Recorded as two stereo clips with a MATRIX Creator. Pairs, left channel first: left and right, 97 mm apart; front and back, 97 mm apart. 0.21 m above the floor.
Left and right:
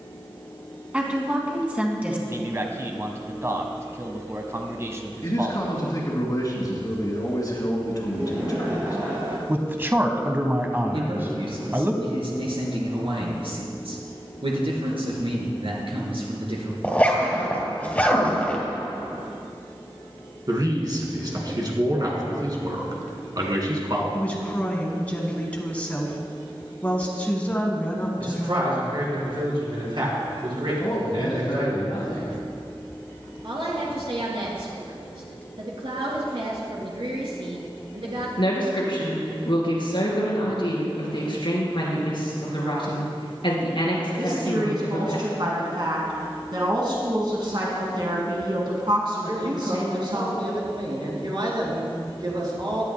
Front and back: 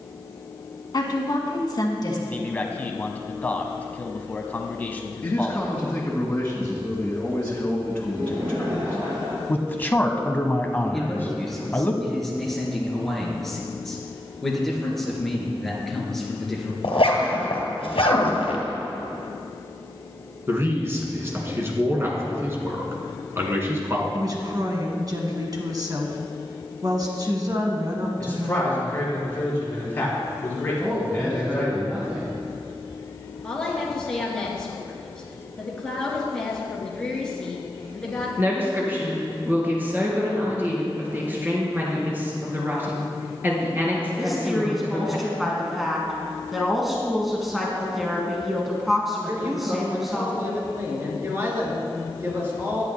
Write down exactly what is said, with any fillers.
After walking some Maybe distance, Raki wanted the dog to kill before a congregation could It is follow. common to think of relations as though they always held between the two tribes. With the chart under my It would be eyes, I useless. look. It is descending in a way, it seems, with a difference of meaning that comes from the different. The reason is that he is worn out with his work and Mrs. He Cloud. was crying gently to herself, whilst Suzanne ran up to It's her. surprising Craven refers to an attack with a great hope. That is exactly nothing. All I have to say on that is that the cloud has passed from the dreary sea to the god. No description will give so good an idea of the extreme manliness of the writing as the annex. This theory is bolstered by the fact that all schools of psychotherapy yield approximately the same result. Give us all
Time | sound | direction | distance
0.9 | a woman speaking | 20° right | 2 m
2.3 | a man speaking | 60° right | 1.2 m
5.2 | a man speaking | 70° left | 2.5 m
8.1 | laughter | 145° right | 3.5 m
9.5 | a man speaking | 50° right | 1.1 m
10.9 | a man speaking | 85° right | 2.5 m
16.8 | a zipper | 15° left | 2 m
20.5 | a man speaking | 125° right | 2.5 m
24.1 | a woman speaking | 160° left | 1.9 m
28.2 | a man speaking | 65° right | 4.5 m
30.8 | a man speaking | 110° left | 2 m
33.4 | a woman speaking | 80° right | 3.5 m
38.4 | a woman speaking | 115° left | 3.5 m
44.2 | a woman speaking | 90° right | 2.5 m
49.2 | a man speaking | 120° right | 3.5 m